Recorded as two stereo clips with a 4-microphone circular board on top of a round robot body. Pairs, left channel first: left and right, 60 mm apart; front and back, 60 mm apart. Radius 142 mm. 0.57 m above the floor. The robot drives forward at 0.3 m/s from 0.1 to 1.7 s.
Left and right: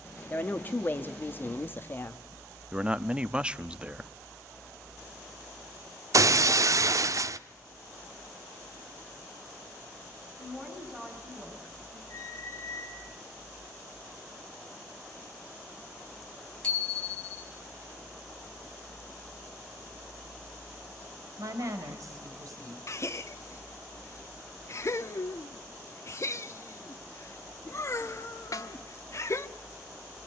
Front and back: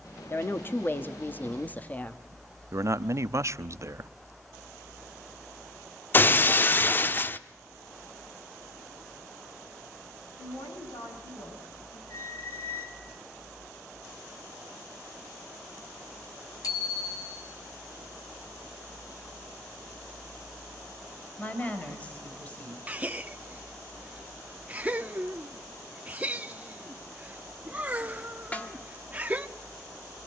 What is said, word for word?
There are no two ways of reasoning in this affair. There are not many mushrooms there. Good morning, John Field. My manners, you perceive.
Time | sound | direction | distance
0.3 | a woman speaking | 40° left | 1.7 m
2.7 | a man speaking | 160° right | 0.9 m
6.1 | breaking glass | 60° right | 0.6 m
10.4 | a woman speaking | 5° right | 7.5 m
12.1 | a squeak | 45° left | 3.5 m
16.6 | a bicycle bell | 20° left | 6.5 m
21.4 | a woman speaking | 65° right | 4 m
22.9 | a gasp | 115° left | 1.2 m
28.5 | a snare drum | 70° left | 1.9 m